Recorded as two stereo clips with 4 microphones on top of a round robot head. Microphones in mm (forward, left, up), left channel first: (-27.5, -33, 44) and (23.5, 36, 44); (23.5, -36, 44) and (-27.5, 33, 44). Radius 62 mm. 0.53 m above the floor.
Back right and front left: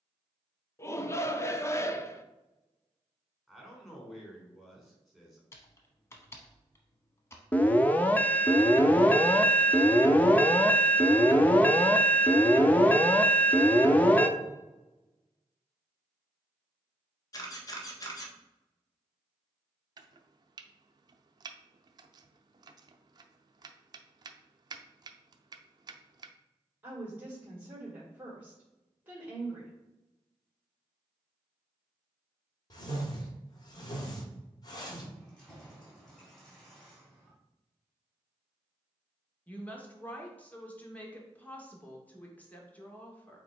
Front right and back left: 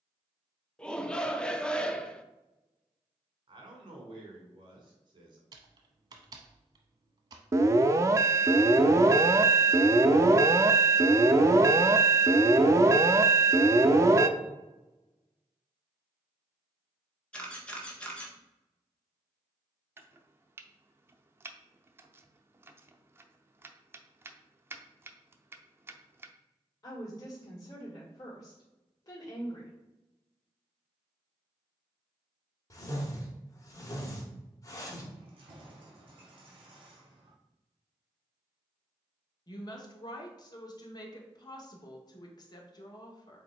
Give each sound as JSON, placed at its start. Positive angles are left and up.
{"t": 0.8, "sound": "a shout", "azimuth_deg": -125, "distance_m": 0.7}
{"t": 3.5, "sound": "a man speaking", "azimuth_deg": 145, "distance_m": 2.5}
{"t": 5.5, "sound": "typing on a keyboard", "azimuth_deg": 170, "distance_m": 0.9}
{"t": 7.5, "sound": "an alarm", "azimuth_deg": 165, "distance_m": 0.5}
{"t": 17.3, "sound": "a camera shutter", "azimuth_deg": -125, "distance_m": 1.6}
{"t": 20.0, "sound": "chopping", "azimuth_deg": 70, "distance_m": 0.6}
{"t": 26.8, "sound": "a woman speaking", "azimuth_deg": -15, "distance_m": 2.0}
{"t": 32.7, "sound": "a whoosh", "azimuth_deg": -95, "distance_m": 1.7}
{"t": 35.1, "sound": "keys jangling", "azimuth_deg": 155, "distance_m": 3.0}
{"t": 39.5, "sound": "a woman speaking", "azimuth_deg": -60, "distance_m": 1.6}